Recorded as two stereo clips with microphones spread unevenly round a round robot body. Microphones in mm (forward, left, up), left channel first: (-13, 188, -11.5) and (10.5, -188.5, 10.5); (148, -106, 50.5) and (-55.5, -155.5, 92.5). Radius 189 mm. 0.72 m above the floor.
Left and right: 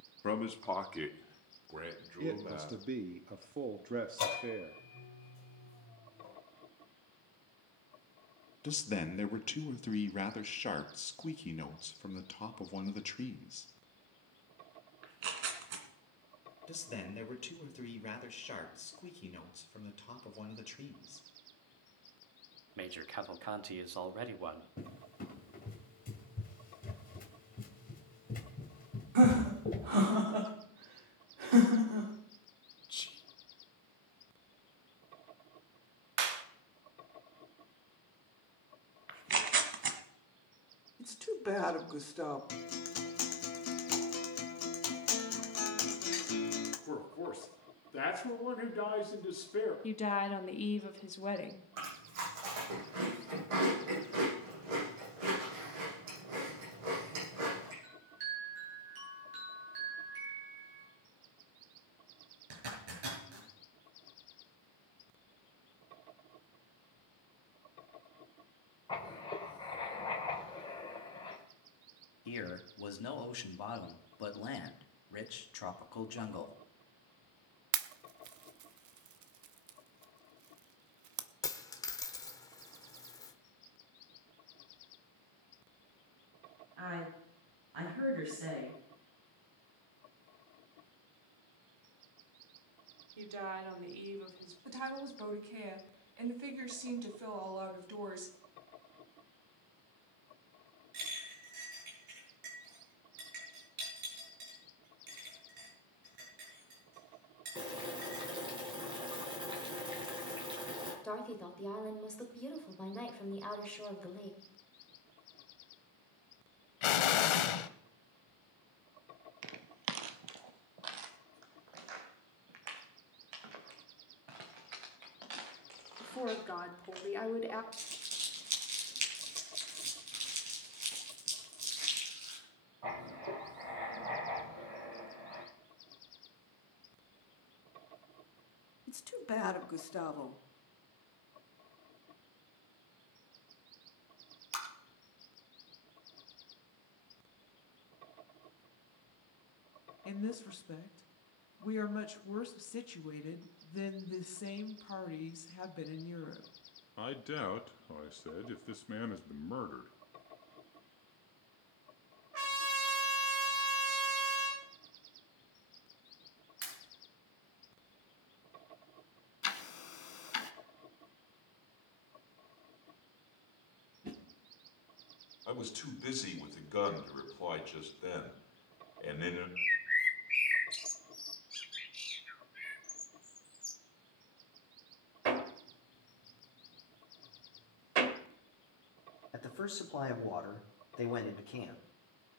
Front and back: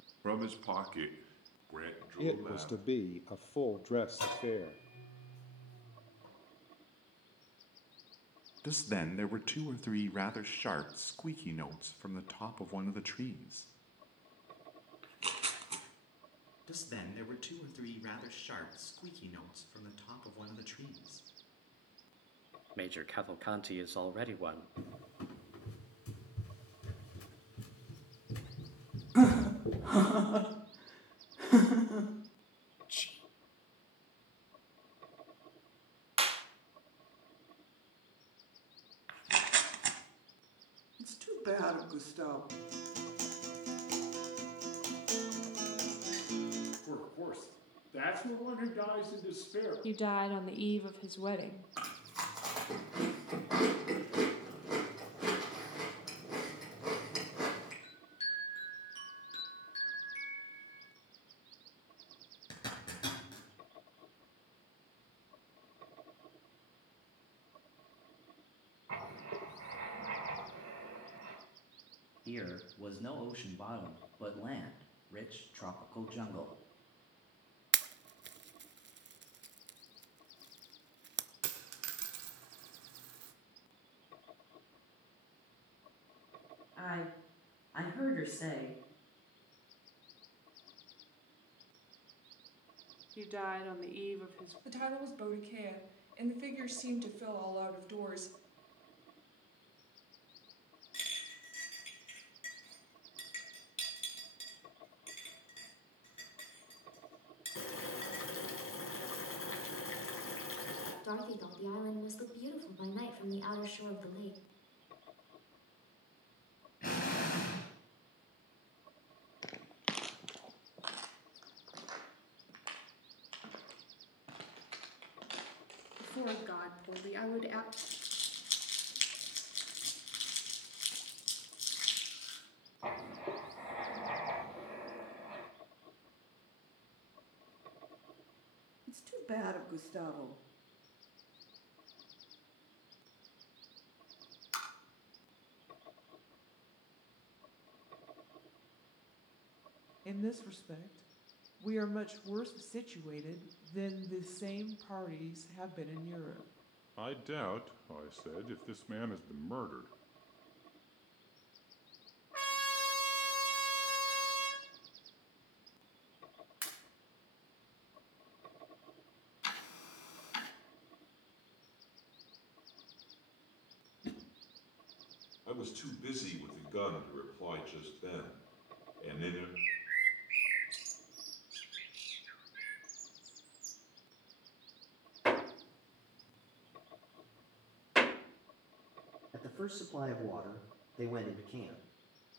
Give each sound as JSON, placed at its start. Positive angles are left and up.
{"t": 0.2, "sound": "a man speaking", "azimuth_deg": 145, "distance_m": 0.8}
{"t": 2.2, "sound": "a man speaking", "azimuth_deg": -20, "distance_m": 0.6}
{"t": 4.2, "sound": "a bell", "azimuth_deg": 50, "distance_m": 4.0}
{"t": 8.6, "sound": "a man speaking", "azimuth_deg": 55, "distance_m": 0.9}
{"t": 15.0, "sound": "tearing paper", "azimuth_deg": -105, "distance_m": 2.5}
{"t": 16.7, "sound": "a man speaking", "azimuth_deg": 20, "distance_m": 2.0}
{"t": 22.8, "sound": "a man speaking", "azimuth_deg": -125, "distance_m": 1.0}
{"t": 24.8, "sound": "a cupboard door", "azimuth_deg": 25, "distance_m": 2.5}
{"t": 29.1, "sound": "laughter", "azimuth_deg": -70, "distance_m": 2.5}
{"t": 32.9, "sound": "whispering", "azimuth_deg": 20, "distance_m": 0.6}
{"t": 36.2, "sound": "a clap", "azimuth_deg": -95, "distance_m": 1.4}
{"t": 39.1, "sound": "tearing paper", "azimuth_deg": -145, "distance_m": 1.3}
{"t": 41.0, "sound": "a woman speaking", "azimuth_deg": 180, "distance_m": 2.0}
{"t": 42.5, "sound": "a guitar", "azimuth_deg": 135, "distance_m": 1.4}
{"t": 46.9, "sound": "a man speaking", "azimuth_deg": 40, "distance_m": 1.7}
{"t": 49.8, "sound": "a woman speaking", "azimuth_deg": 35, "distance_m": 1.1}
{"t": 51.8, "sound": "chewing", "azimuth_deg": -80, "distance_m": 9.5}
{"t": 57.8, "sound": "a chime", "azimuth_deg": -50, "distance_m": 9.5}
{"t": 62.5, "sound": "a zipper", "azimuth_deg": -60, "distance_m": 6.5}
{"t": 68.9, "sound": "writing", "azimuth_deg": 170, "distance_m": 3.5}
{"t": 72.2, "sound": "a man speaking", "azimuth_deg": 90, "distance_m": 1.5}
{"t": 77.7, "sound": "a pop", "azimuth_deg": -125, "distance_m": 0.7}
{"t": 81.4, "sound": "a dropped coin", "azimuth_deg": 175, "distance_m": 0.9}
{"t": 86.8, "sound": "a woman speaking", "azimuth_deg": -70, "distance_m": 6.0}
{"t": 93.2, "sound": "a woman speaking", "azimuth_deg": -80, "distance_m": 1.9}
{"t": 94.7, "sound": "a woman speaking", "azimuth_deg": -120, "distance_m": 4.0}
{"t": 100.9, "sound": "a clink", "azimuth_deg": -50, "distance_m": 8.0}
{"t": 107.5, "sound": "boiling", "azimuth_deg": -10, "distance_m": 3.5}
{"t": 111.0, "sound": "a woman speaking", "azimuth_deg": 5, "distance_m": 2.5}
{"t": 116.8, "sound": "an explosion", "azimuth_deg": 85, "distance_m": 1.0}
{"t": 119.4, "sound": "footsteps", "azimuth_deg": -65, "distance_m": 0.9}
{"t": 126.0, "sound": "a woman speaking", "azimuth_deg": 10, "distance_m": 1.9}
{"t": 127.7, "sound": "crumpling", "azimuth_deg": -15, "distance_m": 3.5}
{"t": 132.8, "sound": "writing", "azimuth_deg": -80, "distance_m": 7.0}
{"t": 138.9, "sound": "a woman speaking", "azimuth_deg": 135, "distance_m": 1.1}
{"t": 144.5, "sound": "tapping", "azimuth_deg": -15, "distance_m": 3.0}
{"t": 150.1, "sound": "a woman speaking", "azimuth_deg": 85, "distance_m": 1.0}
{"t": 157.0, "sound": "a man speaking", "azimuth_deg": 85, "distance_m": 0.5}
{"t": 162.3, "sound": "a trumpet", "azimuth_deg": -70, "distance_m": 7.5}
{"t": 166.6, "sound": "a pop", "azimuth_deg": -85, "distance_m": 8.0}
{"t": 169.4, "sound": "ticking", "azimuth_deg": 40, "distance_m": 1.3}
{"t": 174.0, "sound": "a whoosh", "azimuth_deg": -15, "distance_m": 1.6}
{"t": 175.5, "sound": "a man speaking", "azimuth_deg": 70, "distance_m": 2.5}
{"t": 179.6, "sound": "a bird", "azimuth_deg": -175, "distance_m": 0.5}
{"t": 185.2, "sound": "hammering", "azimuth_deg": -75, "distance_m": 1.4}
{"t": 189.3, "sound": "a man speaking", "azimuth_deg": 110, "distance_m": 1.6}